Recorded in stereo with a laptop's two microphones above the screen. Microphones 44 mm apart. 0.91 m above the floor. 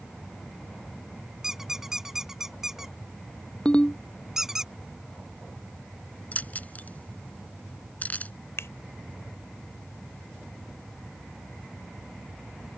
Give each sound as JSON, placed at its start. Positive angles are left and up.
{"t": 1.4, "sound": "a squeak", "side_deg": -10}
{"t": 3.6, "sound": "a ringtone", "side_deg": 25}
{"t": 6.3, "sound": "keys jangling", "side_deg": 35}
{"t": 8.6, "sound": "a finger snap", "side_deg": 80}